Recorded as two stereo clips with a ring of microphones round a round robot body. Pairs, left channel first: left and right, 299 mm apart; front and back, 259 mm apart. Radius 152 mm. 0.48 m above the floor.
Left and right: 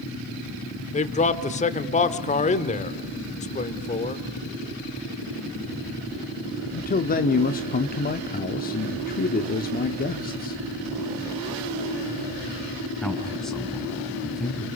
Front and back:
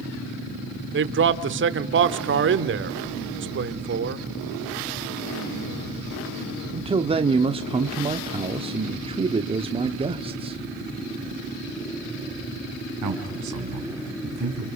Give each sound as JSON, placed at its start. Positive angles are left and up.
{"t": 0.9, "sound": "a man speaking", "azimuth_deg": 150, "distance_m": 1.3}
{"t": 6.7, "sound": "a man speaking", "azimuth_deg": 125, "distance_m": 0.9}
{"t": 13.0, "sound": "a man speaking", "azimuth_deg": 180, "distance_m": 4.5}